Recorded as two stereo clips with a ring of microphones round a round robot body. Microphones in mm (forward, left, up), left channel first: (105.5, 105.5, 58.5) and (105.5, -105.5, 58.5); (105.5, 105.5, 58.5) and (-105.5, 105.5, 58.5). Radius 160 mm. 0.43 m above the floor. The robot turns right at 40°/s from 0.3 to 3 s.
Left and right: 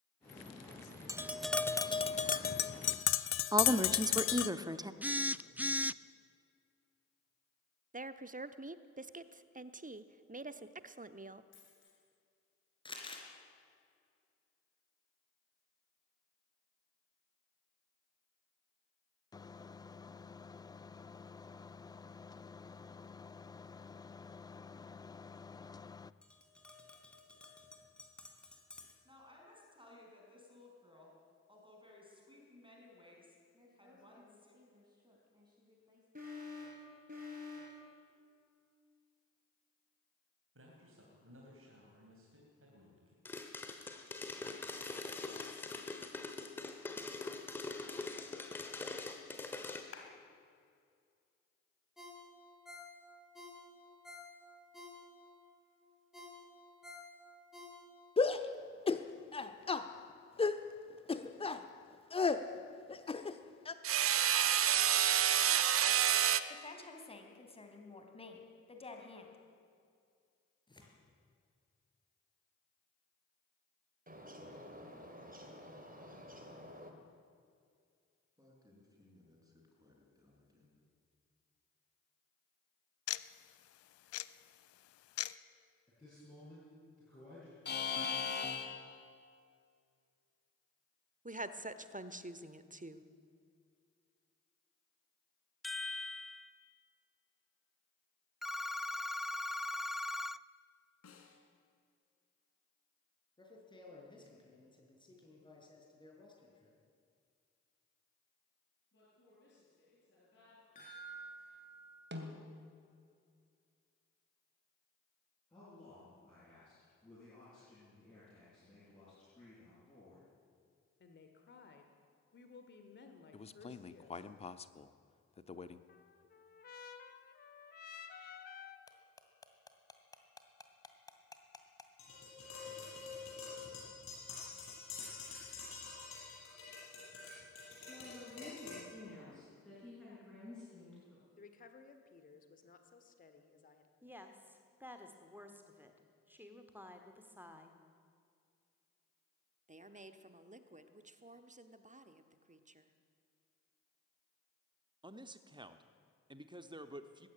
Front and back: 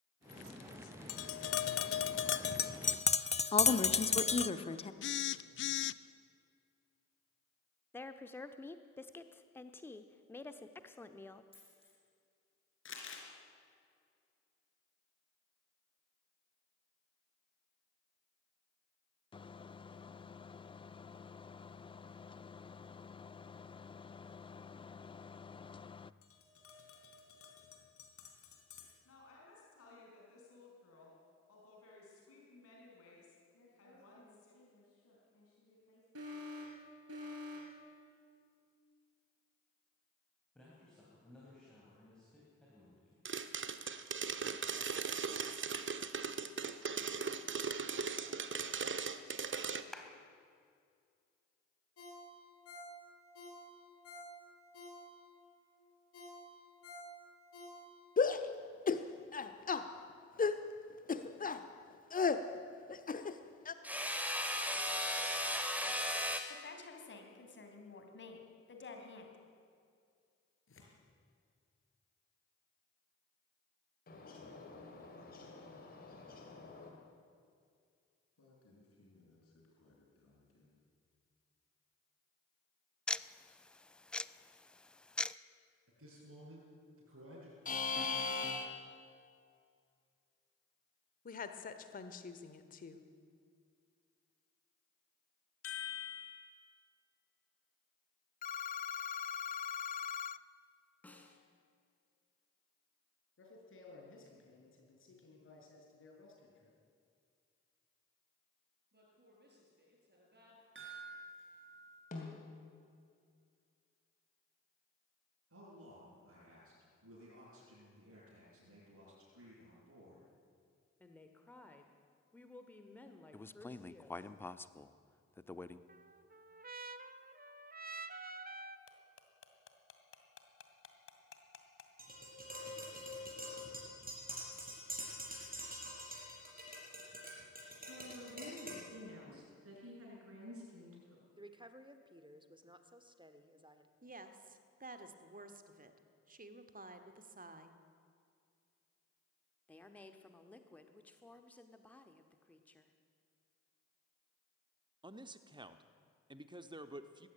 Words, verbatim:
All the merchants were eager for attention. Their preserved meat, biscuits, and tea made us an excellent meal. But after supper, another shower and a stiff headwind came. The French have a saying concerning mort main, the dead hand. In a few minutes, it quieted down again. At this moment, the coadjutor... We had such fun choosing it, too. Griffith Taylor and his companions had been seeking advice as to their western trip. But poor Missus Bates had a bad... How long, I asked, will the oxygen in the air tanks enable us to breathe on board? And they cried, we will be men like... It was plainly quite impossible that the wedding... The recovery of Peters was not so steady as I had... Yes, that is the worst of it, she replied with a sigh. They are made from a liquid which forms in the body of the creature. On this account, and because there are but few...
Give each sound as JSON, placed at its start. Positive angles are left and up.
{"t": 1.1, "sound": "tapping", "azimuth_deg": -15, "distance_m": 0.8}
{"t": 3.5, "sound": "a woman speaking", "azimuth_deg": -35, "distance_m": 1.0}
{"t": 5.0, "sound": "a phone buzzing", "azimuth_deg": -10, "distance_m": 0.6}
{"t": 7.9, "sound": "a woman speaking", "azimuth_deg": -75, "distance_m": 0.9}
{"t": 11.5, "sound": "a dropped coin", "azimuth_deg": 65, "distance_m": 9.5}
{"t": 12.8, "sound": "crumpling", "azimuth_deg": 25, "distance_m": 3.5}
{"t": 19.3, "sound": "a microwave", "azimuth_deg": 35, "distance_m": 0.5}
{"t": 26.2, "sound": "tapping", "azimuth_deg": 5, "distance_m": 3.5}
{"t": 29.1, "sound": "a woman speaking", "azimuth_deg": -25, "distance_m": 5.5}
{"t": 33.5, "sound": "a woman speaking", "azimuth_deg": -20, "distance_m": 3.5}
{"t": 36.1, "sound": "an alarm", "azimuth_deg": -155, "distance_m": 5.5}
{"t": 40.5, "sound": "a man speaking", "azimuth_deg": -85, "distance_m": 3.0}
{"t": 43.2, "sound": "a pop", "azimuth_deg": 170, "distance_m": 1.0}
{"t": 49.9, "sound": "a clap", "azimuth_deg": 90, "distance_m": 3.0}
{"t": 52.0, "sound": "a ringtone", "azimuth_deg": 0, "distance_m": 5.5}
{"t": 58.2, "sound": "a shout", "azimuth_deg": 35, "distance_m": 1.0}
{"t": 63.8, "sound": "hammering", "azimuth_deg": -95, "distance_m": 0.7}
{"t": 66.5, "sound": "a woman speaking", "azimuth_deg": 30, "distance_m": 3.5}
{"t": 70.7, "sound": "tearing paper", "azimuth_deg": 20, "distance_m": 4.5}
{"t": 74.1, "sound": "a bird", "azimuth_deg": -45, "distance_m": 2.5}
{"t": 78.4, "sound": "a man speaking", "azimuth_deg": -15, "distance_m": 7.5}
{"t": 83.1, "sound": "ticking", "azimuth_deg": 85, "distance_m": 0.5}
{"t": 85.9, "sound": "a man speaking", "azimuth_deg": 165, "distance_m": 9.0}
{"t": 87.7, "sound": "a buzzer", "azimuth_deg": 50, "distance_m": 3.0}
{"t": 91.2, "sound": "a woman speaking", "azimuth_deg": -45, "distance_m": 1.2}
{"t": 95.6, "sound": "a chime", "azimuth_deg": 0, "distance_m": 2.0}
{"t": 98.4, "sound": "a phone ringing", "azimuth_deg": -5, "distance_m": 0.5}
{"t": 101.0, "sound": "a snare drum", "azimuth_deg": 85, "distance_m": 3.0}
{"t": 103.4, "sound": "a man speaking", "azimuth_deg": 20, "distance_m": 6.5}
{"t": 108.9, "sound": "a woman speaking", "azimuth_deg": 140, "distance_m": 8.5}
{"t": 110.8, "sound": "a chime", "azimuth_deg": 150, "distance_m": 5.5}
{"t": 112.1, "sound": "a snare drum", "azimuth_deg": -60, "distance_m": 2.5}
{"t": 115.5, "sound": "a man speaking", "azimuth_deg": 170, "distance_m": 9.0}
{"t": 121.0, "sound": "a woman speaking", "azimuth_deg": 80, "distance_m": 1.7}
{"t": 123.3, "sound": "a man speaking", "azimuth_deg": 70, "distance_m": 1.0}
{"t": 125.9, "sound": "a trumpet", "azimuth_deg": 135, "distance_m": 1.1}
{"t": 128.9, "sound": "cutlery clinking", "azimuth_deg": 15, "distance_m": 2.0}
{"t": 132.0, "sound": "tapping", "azimuth_deg": 130, "distance_m": 6.0}
{"t": 137.9, "sound": "a woman speaking", "azimuth_deg": 175, "distance_m": 7.5}
{"t": 141.4, "sound": "a woman speaking", "azimuth_deg": 120, "distance_m": 1.7}
{"t": 144.0, "sound": "a woman speaking", "azimuth_deg": -165, "distance_m": 1.4}
{"t": 149.7, "sound": "a woman speaking", "azimuth_deg": -80, "distance_m": 1.2}
{"t": 155.0, "sound": "a man speaking", "azimuth_deg": -135, "distance_m": 0.8}